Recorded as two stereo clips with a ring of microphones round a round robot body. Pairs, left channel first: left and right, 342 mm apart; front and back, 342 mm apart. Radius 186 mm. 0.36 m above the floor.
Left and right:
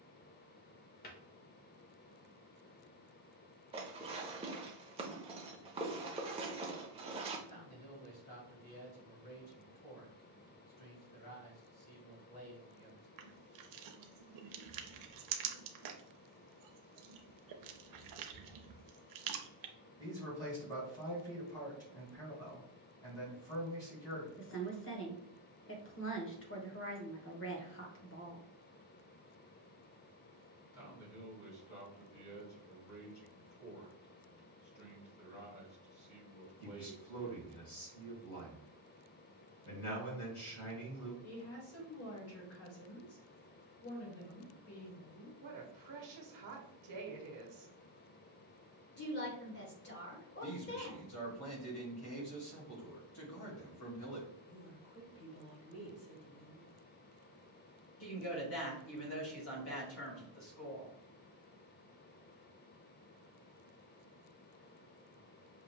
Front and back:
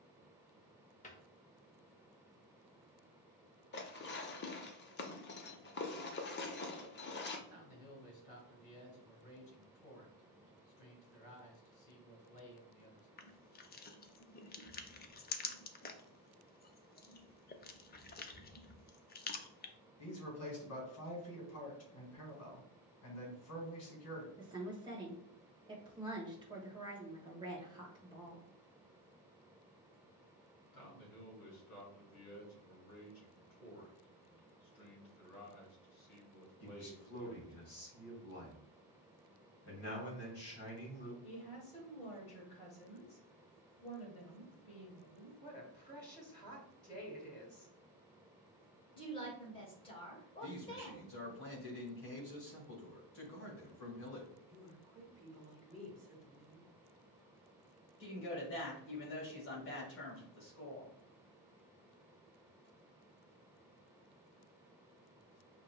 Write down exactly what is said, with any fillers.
Something always stopped with the edge of a raging torrent. Strained their eyes to see what lay on the other side. These were placed about five feet apart and parallel, and then firmly secured. The sun was setting. It plunged toward the horizon like a red-hot ball. Down the hill they stopped at the edge of a raging torrent, strained their eyes to see what lay. He was floating in a sea of light, and now and then shining blue. He has some larger cousins, one of them being blue. What a precious hot day it is. Do you like them best dark or These thick? Machines are planted in caves of Sepultur to guard them from millet. You want to quit people like me, so you do. She can go to that, even though she's on bad terms with the school.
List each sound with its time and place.
1.0 s a cupboard door: 50° left, 0.6 m
3.7 s dishes clattering: 30° right, 0.7 m
7.5 s a man speaking: 30° left, 2.0 m
13.2 s crushing: 60° right, 0.6 m
20.0 s a man speaking: 15° left, 1.7 m
24.4 s a woman speaking: 110° left, 1.2 m
30.7 s a man speaking: 30° left, 2.5 m
36.6 s a man speaking: 45° left, 2.5 m
41.2 s a woman speaking: 65° left, 1.4 m
45.4 s a woman speaking: 80° right, 1.4 m
49.0 s a woman speaking: 65° left, 1.3 m
50.4 s a man speaking: 50° left, 1.8 m
54.5 s a woman speaking: 130° left, 1.7 m
58.0 s a woman speaking: 45° left, 1.8 m